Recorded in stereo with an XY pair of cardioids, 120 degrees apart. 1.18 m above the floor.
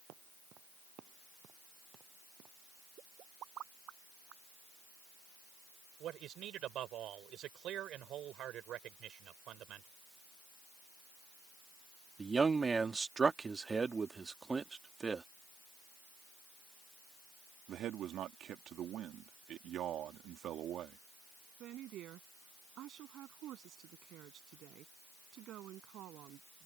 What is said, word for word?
What is needed above all is a clear and wholehearted recognition of fundamentals. The young man struck his head with his clenched fist. The head was not kept to the wind. It yawed and fell away. Fanny dear, I shall have horses to the carriage today to go and call on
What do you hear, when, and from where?
0.1 s footsteps: 55° right
3.0 s a pop: 60° right
6.0 s a man speaking: 65° right
12.2 s a man speaking: 25° right
17.7 s a man speaking: 65° right
21.6 s a woman speaking: 65° right